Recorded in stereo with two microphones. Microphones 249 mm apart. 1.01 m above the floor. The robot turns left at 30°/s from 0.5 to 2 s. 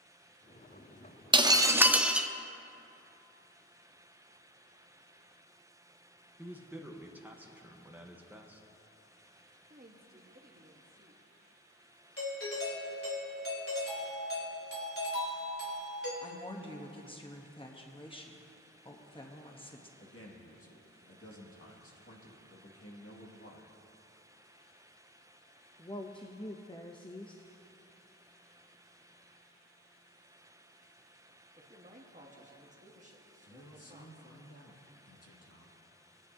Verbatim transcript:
He was bitterly taciturn when at his best. I warned you against your infatuation, old fellow, I said. Again he answered, a dozen times, twenty, but there came no reply. Woe to you, Pharisees. If your mind falters in its leadership, then we'll soon find out, answered Tom.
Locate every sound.
1.3 s breaking glass: 20° right (ahead or behind), 0.5 m; by 2.3 s 5° right (ahead or behind), 0.5 m
6.4 s a man speaking: 5° right (ahead or behind), 1.0 m
9.7 s a woman speaking: 35° right (ahead or behind), 1.1 m
12.2 s a doorbell: 55° left (ahead or behind), 3 m
16.2 s a woman speaking: 20° left (ahead or behind), 1.0 m
20.0 s a man speaking: 60° left (ahead or behind), 2 m
25.8 s a woman speaking: 20° left (ahead or behind), 0.7 m
31.6 s a man speaking: 30° right (ahead or behind), 1.4 m
33.5 s a man speaking: 65° left (ahead or behind), 1.9 m